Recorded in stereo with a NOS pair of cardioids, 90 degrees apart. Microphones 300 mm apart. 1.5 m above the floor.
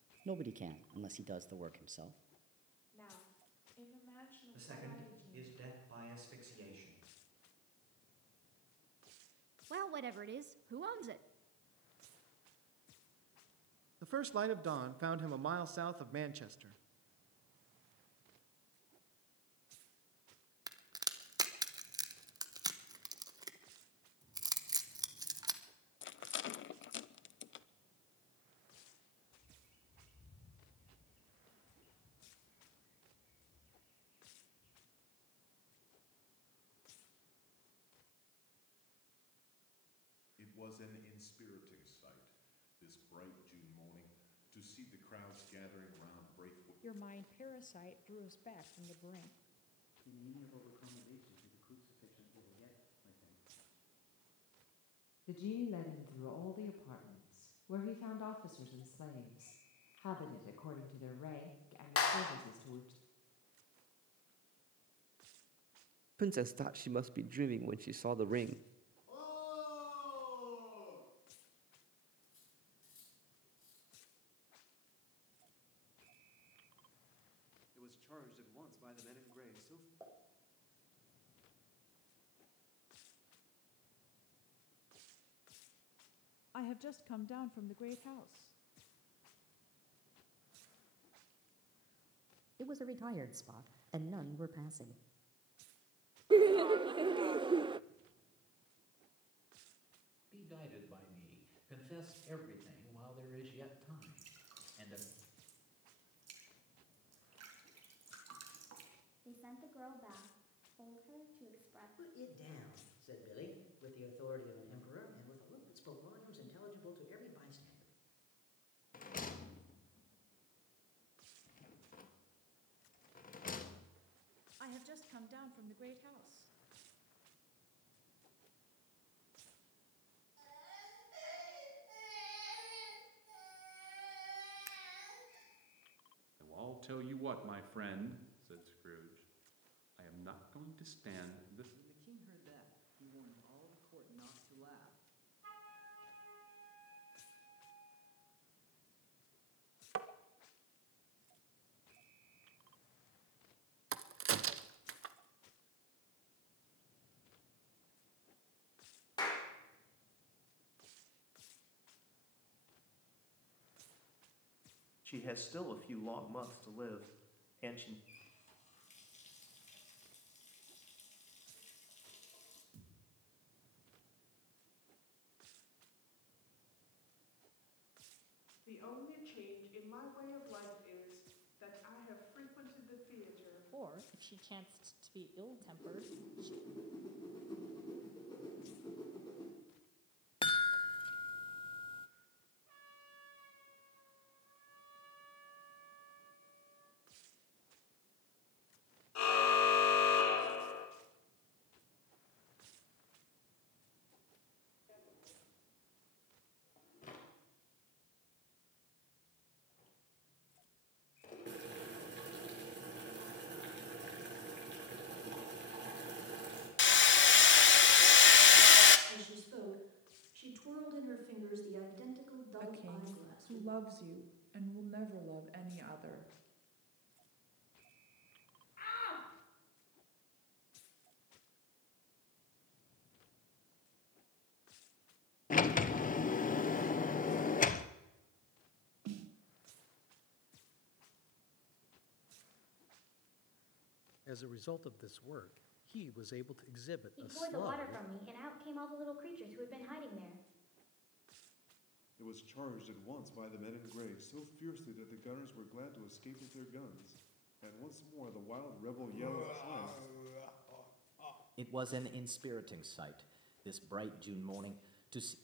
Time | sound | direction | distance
0.2 | a man speaking | 25° right | 0.8 m
2.9 | a woman speaking | 5° left | 7 m
4.5 | a man speaking | 45° right | 8 m
9.7 | a woman speaking | 40° right | 0.7 m
14.0 | a man speaking | 45° right | 1.0 m
20.7 | a crack | 15° right | 1.2 m
26.0 | a rattle | 40° left | 0.5 m
29.3 | a bird | 30° left | 6.5 m
40.4 | a man speaking | 35° left | 4 m
46.8 | a woman speaking | 25° left | 1.4 m
50.0 | a man speaking | 60° left | 2.5 m
55.3 | a woman speaking | 70° left | 1.9 m
62.0 | a clap | 50° left | 3 m
66.2 | a man speaking | 30° right | 0.7 m
69.1 | a shout | 55° left | 5.5 m
72.2 | cutlery clinking | 45° left | 6.5 m
77.8 | a man speaking | straight ahead | 3.5 m
80.0 | a pop | 10° right | 5.5 m
86.5 | a woman speaking | 60° left | 0.6 m
92.6 | a man speaking | 15° right | 1.0 m
96.3 | laughter | 15° right | 0.5 m
100.3 | a man speaking | straight ahead | 7.5 m
104.0 | dripping | 55° right | 3.5 m
109.2 | a woman speaking | 5° right | 4 m
112.0 | a man speaking | 55° left | 5 m
118.9 | a rattle | 30° left | 1.5 m
124.6 | a woman speaking | 40° right | 1.7 m
130.4 | a baby crying | 55° right | 8.5 m
134.7 | scissors | 10° right | 1.2 m
136.4 | a man speaking | 40° right | 2.5 m
141.8 | a man speaking | 50° right | 3.5 m
145.4 | a flute | 45° right | 4 m
149.9 | tapping | 45° right | 1.1 m
153.9 | a crack | 45° right | 1.0 m
159.2 | a clap | 15° left | 5.5 m
165.1 | a man speaking | 5° left | 2.5 m
168.1 | a running tap | 25° left | 3 m
172.7 | a thud | 55° right | 3.5 m
178.7 | a woman speaking | 65° left | 6 m
183.7 | a woman speaking | 15° right | 1.6 m
185.6 | a whoosh | 15° left | 6.5 m
190.4 | a chime | 15° left | 0.8 m
192.7 | a trumpet | 65° right | 5.5 m
199.2 | a car horn | 70° left | 2.5 m
204.9 | a drawer | 25° left | 4 m
211.5 | boiling | 35° right | 6 m
216.8 | hammering | 40° left | 1.3 m
219.1 | a woman speaking | 60° right | 6.5 m
222.6 | a woman speaking | 35° right | 3 m
228.8 | a shout | 30° left | 4 m
235.5 | a sliding door | 25° left | 1.0 m
239.1 | a snare drum | 65° right | 0.9 m
244.3 | a man speaking | 50° left | 0.6 m
247.2 | a woman speaking | 5° right | 5.5 m
252.2 | a man speaking | 25° left | 2.5 m
259.1 | laughter | 25° left | 2 m
261.6 | a man speaking | 15° right | 1.2 m